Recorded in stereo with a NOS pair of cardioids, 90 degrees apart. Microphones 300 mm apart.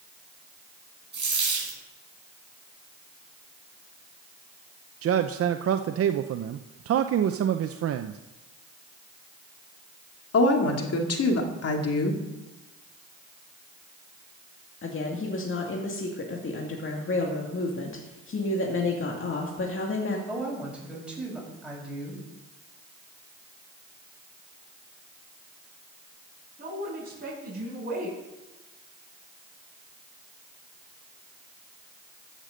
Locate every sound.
1.1 s a dropped coin: 35° right, 6 m
5.0 s a man speaking: 55° right, 0.7 m
10.3 s a woman speaking: 50° left, 2.5 m
14.8 s a woman speaking: 45° left, 2.5 m
20.3 s a woman speaking: 5° right, 6.5 m
26.6 s a man speaking: 30° right, 7 m